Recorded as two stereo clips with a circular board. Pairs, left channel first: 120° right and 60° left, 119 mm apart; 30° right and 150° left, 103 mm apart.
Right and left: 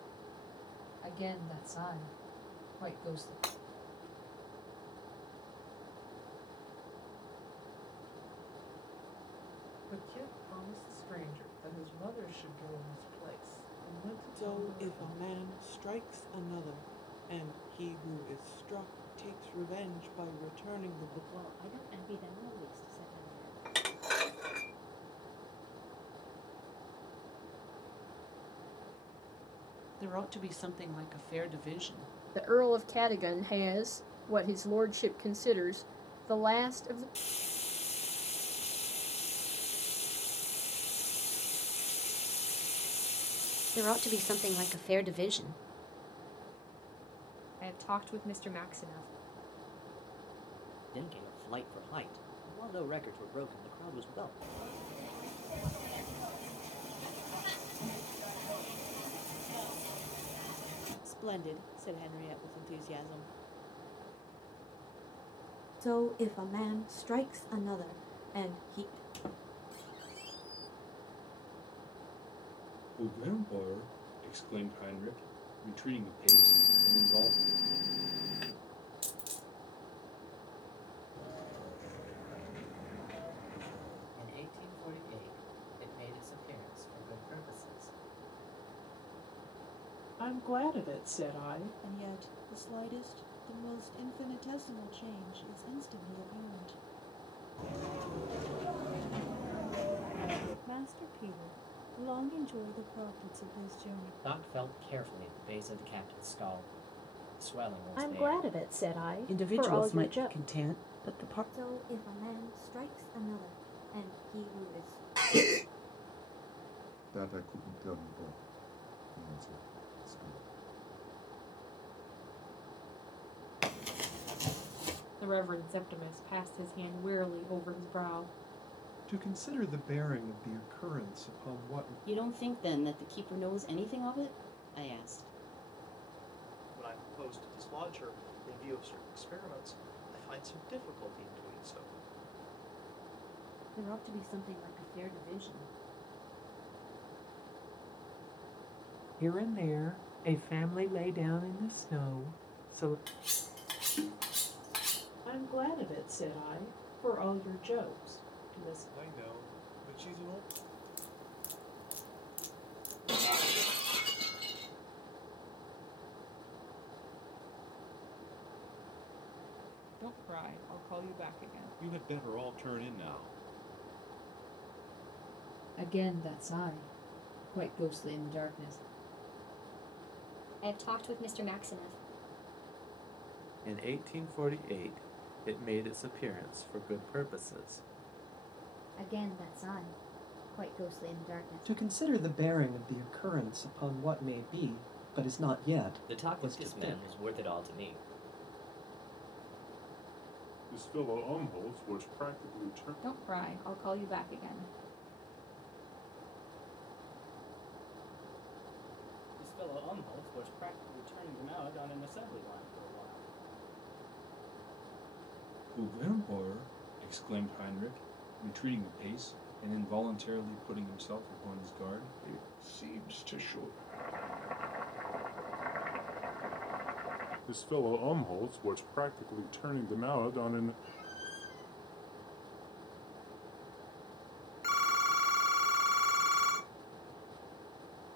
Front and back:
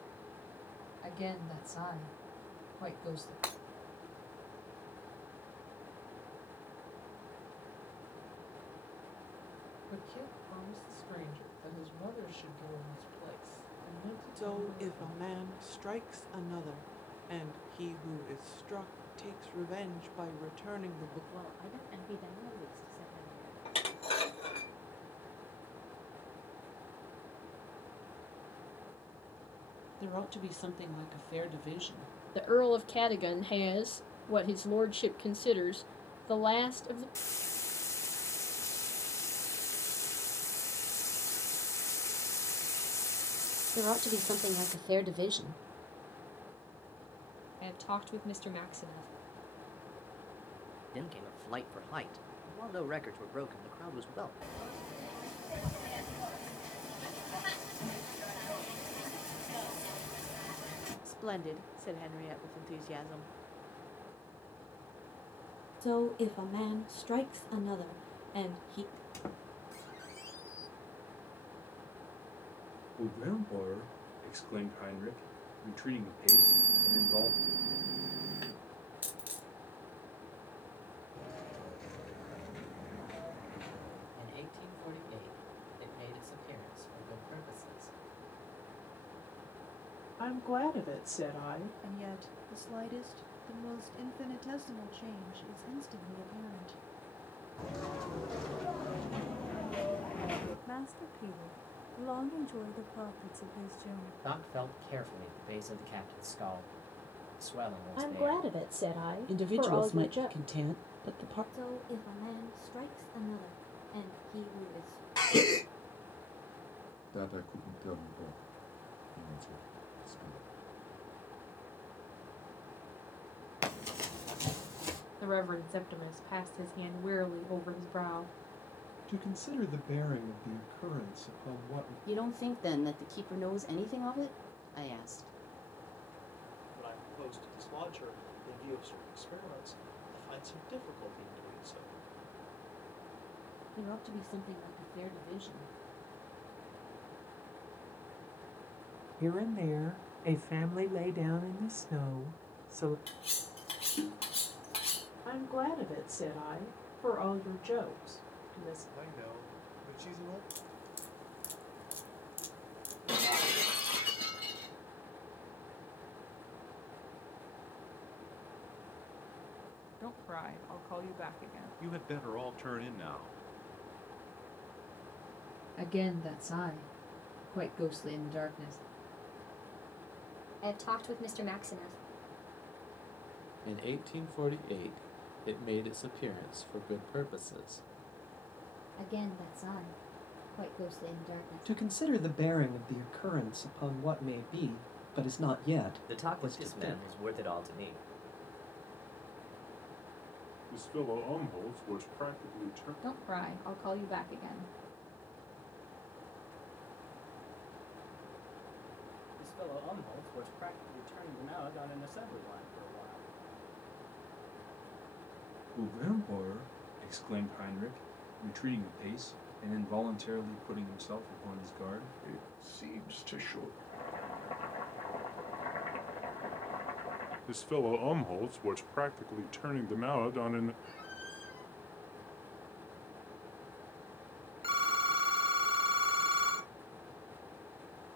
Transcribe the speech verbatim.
Again, that side. White goes there. But Kip promised the stranger that his mother should go in his place. And went to so if a man strikes another, and he who is struck takes revenge by returning the book. Well, I don't envy them in the least, said Henry. There ought to be something like a fair division. The Earl of Cadogan has what his lordship considers the last of the... There ought to be something like a fair division. I have talked with Mister Maxinev. Then came a flight for height. While no records were broken, the crowd was well. Splendid, said Henriette with enthusiasm. So if a man strikes another, and he... Oh, Grandfather, exclaimed Heinrich, retreating a pace and involved. In eighteen forty-eight, it made its appearance for good purposes. I'm glad of it, said I. And yet, the slightest, the most infinitesimal change is instantly apparent. Master Peter long enjoyed the profits of his journey. Dot felt carefully at the base of the captain's skull. The swelling was I'm there. glad of it, said I. Individuals might be content, but the part... So if a man strikes another, and he who is... That I couldn't tell you both. He answered. The Reverend Septimus passed his hand wearily over his brow. To consider the bearing of the occurrence upon what... You don't think, then, that the keeper knows anything of it? I asked. When I proposed to dislodge her in view of certain experiments, I find some difficulty in doing so. There ought to be something like a fair division. Here and there, a family lay down in the snow, so... I'm glad of it, said I, for all your jokes. Listen. I know, but she's an old... Don't cry. I'll call you back again. You had better all turn in now. Again, that sigh. Quite ghostly in the darkness. I have talked with Mister Maxinev. In eighteen forty-eight, it made its appearance for good purposes. Again, that sigh, quite ghostly in the darkness. To consider the bearing of the occurrence upon what may be, but is not yet. The talk with this man was worth it all to me. This fellow Umholtz was practically turned. Don't cry, I'll call you back again. This fellow Umholtz was practically turning them out on an assembly line for a while. Oh, Grandfather, exclaimed Heinrich, retreating a pace and involuntarily putting himself upon his guard. It seems to show. This fellow Umholtz was practically turning them out on an...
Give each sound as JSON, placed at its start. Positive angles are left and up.
{"t": 1.0, "sound": "a woman speaking", "azimuth_deg": -65, "distance_m": 2.5}
{"t": 3.4, "sound": "breaking glass", "azimuth_deg": 80, "distance_m": 2.5}
{"t": 9.9, "sound": "a woman speaking", "azimuth_deg": -50, "distance_m": 1.8}
{"t": 14.4, "sound": "a woman speaking", "azimuth_deg": -125, "distance_m": 0.6}
{"t": 21.3, "sound": "a woman speaking", "azimuth_deg": 75, "distance_m": 0.9}
{"t": 23.6, "sound": "dishes clattering", "azimuth_deg": -30, "distance_m": 1.4}
{"t": 30.0, "sound": "a woman speaking", "azimuth_deg": -30, "distance_m": 1.0}
{"t": 32.4, "sound": "a woman speaking", "azimuth_deg": -5, "distance_m": 0.6}
{"t": 37.1, "sound": "frying", "azimuth_deg": -90, "distance_m": 0.7}
{"t": 43.8, "sound": "a woman speaking", "azimuth_deg": 155, "distance_m": 0.6}
{"t": 47.6, "sound": "a woman speaking", "azimuth_deg": -45, "distance_m": 1.0}
{"t": 50.9, "sound": "a man speaking", "azimuth_deg": -115, "distance_m": 0.6}
{"t": 54.4, "sound": "frying", "azimuth_deg": 70, "distance_m": 2.5}
{"t": 61.0, "sound": "a woman speaking", "azimuth_deg": -110, "distance_m": 0.5}
{"t": 65.8, "sound": "a woman speaking", "azimuth_deg": -55, "distance_m": 1.2}
{"t": 68.9, "sound": "a squeak", "azimuth_deg": -90, "distance_m": 1.0}
{"t": 73.0, "sound": "a man speaking", "azimuth_deg": -95, "distance_m": 1.8}
{"t": 76.3, "sound": "a chime", "azimuth_deg": 155, "distance_m": 1.0}
{"t": 79.0, "sound": "a dropped coin", "azimuth_deg": 80, "distance_m": 0.9}
{"t": 81.2, "sound": "footsteps", "azimuth_deg": -105, "distance_m": 1.5}
{"t": 84.2, "sound": "a man speaking", "azimuth_deg": -60, "distance_m": 2.5}
{"t": 90.2, "sound": "a woman speaking", "azimuth_deg": -90, "distance_m": 1.6}
{"t": 91.8, "sound": "a woman speaking", "azimuth_deg": -135, "distance_m": 0.9}
{"t": 97.6, "sound": "footsteps", "azimuth_deg": 55, "distance_m": 2.5}
{"t": 100.7, "sound": "a woman speaking", "azimuth_deg": 40, "distance_m": 0.6}
{"t": 104.2, "sound": "a man speaking", "azimuth_deg": 95, "distance_m": 1.3}
{"t": 108.0, "sound": "a woman speaking", "azimuth_deg": 130, "distance_m": 0.6}
{"t": 109.3, "sound": "a woman speaking", "azimuth_deg": 165, "distance_m": 0.5}
{"t": 111.5, "sound": "a woman speaking", "azimuth_deg": 10, "distance_m": 0.7}
{"t": 115.2, "sound": "a gasp", "azimuth_deg": 10, "distance_m": 1.4}
{"t": 117.1, "sound": "a man speaking", "azimuth_deg": 5, "distance_m": 0.9}
{"t": 123.6, "sound": "running footsteps", "azimuth_deg": 140, "distance_m": 1.3}
{"t": 125.2, "sound": "a woman speaking", "azimuth_deg": -75, "distance_m": 1.1}
{"t": 129.1, "sound": "a man speaking", "azimuth_deg": -25, "distance_m": 0.8}
{"t": 132.1, "sound": "a woman speaking", "azimuth_deg": -90, "distance_m": 0.8}
{"t": 136.8, "sound": "a man speaking", "azimuth_deg": -35, "distance_m": 1.4}
{"t": 143.8, "sound": "a woman speaking", "azimuth_deg": -15, "distance_m": 0.8}
{"t": 149.2, "sound": "a woman speaking", "azimuth_deg": 180, "distance_m": 0.5}
{"t": 153.1, "sound": "cutlery clinking", "azimuth_deg": -35, "distance_m": 1.2}
{"t": 155.2, "sound": "a woman speaking", "azimuth_deg": -90, "distance_m": 1.3}
{"t": 158.9, "sound": "a man speaking", "azimuth_deg": 95, "distance_m": 1.0}
{"t": 160.5, "sound": "dripping", "azimuth_deg": 120, "distance_m": 0.7}
{"t": 163.1, "sound": "breaking glass", "azimuth_deg": 85, "distance_m": 2.0}
{"t": 170.0, "sound": "a woman speaking", "azimuth_deg": 40, "distance_m": 0.7}
{"t": 171.8, "sound": "a man speaking", "azimuth_deg": 55, "distance_m": 0.7}
{"t": 175.8, "sound": "a woman speaking", "azimuth_deg": -115, "distance_m": 1.7}
{"t": 180.6, "sound": "a woman speaking", "azimuth_deg": -80, "distance_m": 1.6}
{"t": 183.7, "sound": "a man speaking", "azimuth_deg": -10, "distance_m": 0.7}
{"t": 189.0, "sound": "a woman speaking", "azimuth_deg": -45, "distance_m": 0.7}
{"t": 191.7, "sound": "a man speaking", "azimuth_deg": 10, "distance_m": 1.1}
{"t": 196.1, "sound": "a man speaking", "azimuth_deg": 90, "distance_m": 1.0}
{"t": 200.7, "sound": "a man speaking", "azimuth_deg": -70, "distance_m": 1.8}
{"t": 203.0, "sound": "a woman speaking", "azimuth_deg": -70, "distance_m": 1.1}
{"t": 209.4, "sound": "a man speaking", "azimuth_deg": -80, "distance_m": 1.9}
{"t": 215.8, "sound": "a man speaking", "azimuth_deg": 95, "distance_m": 1.7}
{"t": 222.2, "sound": "a man speaking", "azimuth_deg": -95, "distance_m": 2.0}
{"t": 223.8, "sound": "boiling", "azimuth_deg": -20, "distance_m": 1.4}
{"t": 227.5, "sound": "a man speaking", "azimuth_deg": -115, "distance_m": 0.5}
{"t": 230.8, "sound": "a squeak", "azimuth_deg": -105, "distance_m": 2.5}
{"t": 234.6, "sound": "a phone ringing", "azimuth_deg": 125, "distance_m": 0.8}